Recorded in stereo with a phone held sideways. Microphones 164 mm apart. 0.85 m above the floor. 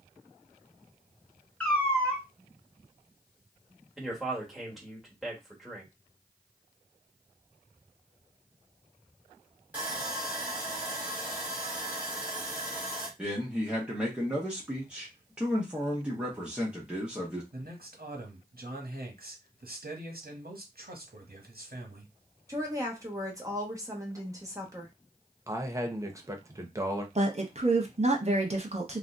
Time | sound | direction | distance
1.6 | a cat meowing | 10° left (ahead or behind) | 0.8 m
4.0 | a man speaking | centre (ahead or behind) | 1.3 m
9.7 | sawing | 10° right (ahead or behind) | 1.3 m
13.2 | a man speaking | 5° right (ahead or behind) | 0.8 m
17.5 | a man speaking | 70° right (ahead or behind) | 1.0 m
22.5 | a woman speaking | 20° right (ahead or behind) | 1.0 m
25.5 | a man speaking | 20° right (ahead or behind) | 0.6 m
27.1 | a woman speaking | 45° right (ahead or behind) | 0.7 m